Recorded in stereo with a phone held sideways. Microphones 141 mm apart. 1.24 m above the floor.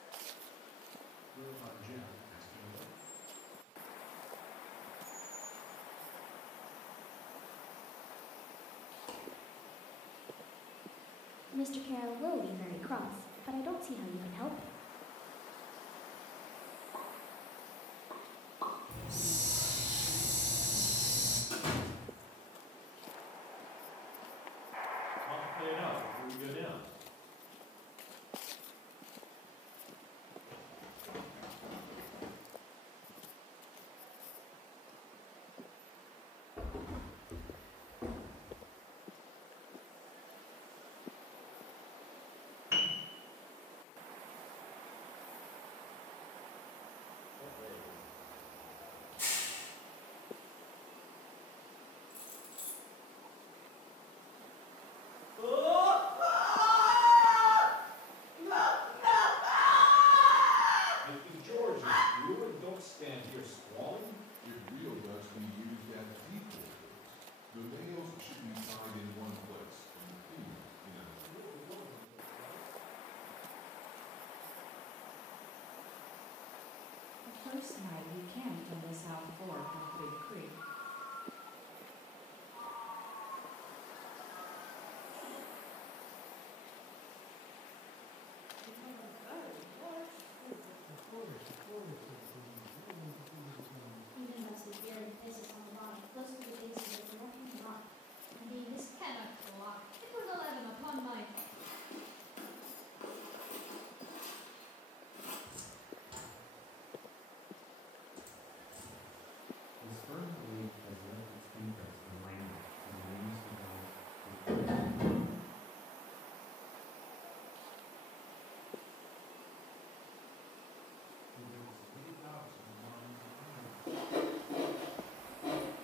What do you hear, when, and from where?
1.3 s a man speaking: 30° left (ahead or behind), 0.9 m; by 2.9 s 45° right (ahead or behind), 1.0 m
3.0 s a squeak: 25° left (ahead or behind), 0.5 m
5.0 s a squeak: 5° right (ahead or behind), 1.9 m
9.1 s a dropped coin: 35° left (ahead or behind), 0.7 m
11.5 s a woman speaking: centre (ahead or behind), 0.5 m
16.9 s a pop: 30° left (ahead or behind), 1.0 m
18.9 s a hiss: 55° right (ahead or behind), 0.8 m
21.5 s a door slam: 40° left (ahead or behind), 1.0 m
23.0 s an explosion: 10° left (ahead or behind), 1.7 m
25.2 s a man speaking: 5° left (ahead or behind), 1.2 m
30.5 s running footsteps: 10° right (ahead or behind), 1.4 m; by 32.3 s 40° left (ahead or behind), 1.8 m
36.6 s a thud: 10° right (ahead or behind), 0.8 m
42.7 s a piano: 20° right (ahead or behind), 0.6 m
47.4 s a rattle: 15° left (ahead or behind), 1.0 m
52.1 s keys jangling: 40° left (ahead or behind), 0.6 m
55.4 s a scream: 15° right (ahead or behind), 2.0 m
61.0 s a man speaking: centre (ahead or behind), 1.6 m
64.4 s a man speaking: 35° right (ahead or behind), 1.7 m
71.2 s a man speaking: 40° right (ahead or behind), 0.8 m
77.3 s a woman speaking: 20° right (ahead or behind), 0.7 m
79.5 s a ringtone: 10° left (ahead or behind), 0.9 m
85.1 s a cupboard door: 40° right (ahead or behind), 0.7 m
88.6 s a woman speaking: 5° left (ahead or behind), 0.9 m
90.9 s a man speaking: 65° left (ahead or behind), 1.9 m
94.1 s a woman speaking: 15° right (ahead or behind), 1.7 m
99.0 s a woman speaking: 10° right (ahead or behind), 1.0 m
101.3 s dishes clattering: 60° left (ahead or behind), 0.8 m
105.5 s a cupboard door: 40° right (ahead or behind), 0.5 m
109.8 s a man speaking: 10° left (ahead or behind), 0.6 m
114.5 s tapping: 10° left (ahead or behind), 2 m
121.3 s a man speaking: 5° right (ahead or behind), 1.6 m
123.9 s sawing: 30° left (ahead or behind), 1.0 m